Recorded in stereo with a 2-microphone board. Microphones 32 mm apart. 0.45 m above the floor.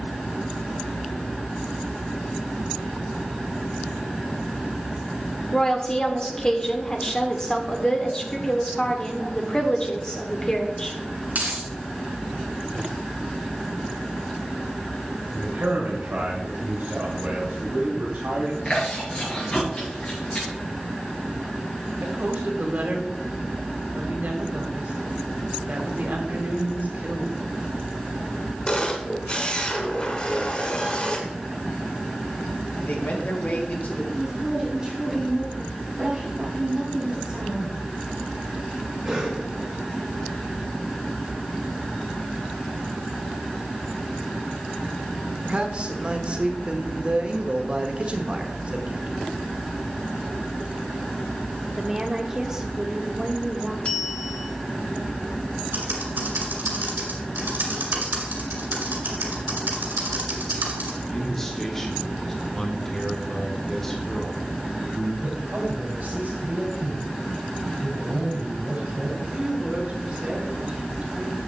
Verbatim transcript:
Royalty on this occasion had shown itself a good and scrupulous guardian of the privileges of the peerage. The Pyramid tribe of New South Wales were retired. I posted the letter, but he never got it. That was the afternoon he was killed. They went their way into the good and true, but I have gotten nothing but sorrow. Perhaps it might sleep in the ingle by the kitchen fire, said Captain. The man I kiss will be the one you want. In the station was one terrified desperate who had come there since the beginning. The only what you were to say.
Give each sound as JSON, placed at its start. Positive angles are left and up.
{"t": 5.5, "sound": "a woman speaking", "side_deg": 20, "distance_m": 1.4}
{"t": 11.3, "sound": "a dropped coin", "side_deg": -65, "distance_m": 2.0}
{"t": 15.3, "sound": "a man speaking", "side_deg": -75, "distance_m": 2.5}
{"t": 18.6, "sound": "chewing", "side_deg": 35, "distance_m": 5.0}
{"t": 22.0, "sound": "a woman speaking", "side_deg": -65, "distance_m": 2.0}
{"t": 28.7, "sound": "a camera shutter", "side_deg": 35, "distance_m": 1.6}
{"t": 32.8, "sound": "a man speaking", "side_deg": 70, "distance_m": 2.5}
{"t": 34.1, "sound": "a woman speaking", "side_deg": -25, "distance_m": 3.5}
{"t": 39.0, "sound": "a cough", "side_deg": -20, "distance_m": 5.0}
{"t": 45.5, "sound": "a man speaking", "side_deg": -40, "distance_m": 1.1}
{"t": 51.8, "sound": "a woman speaking", "side_deg": -20, "distance_m": 0.7}
{"t": 53.8, "sound": "a bell", "side_deg": 35, "distance_m": 1.2}
{"t": 55.7, "sound": "typing on a keyboard", "side_deg": -85, "distance_m": 2.0}
{"t": 61.1, "sound": "a man speaking", "side_deg": 10, "distance_m": 1.3}
{"t": 65.2, "sound": "a man speaking", "side_deg": -70, "distance_m": 3.5}
{"t": 69.2, "sound": "a woman speaking", "side_deg": -35, "distance_m": 5.0}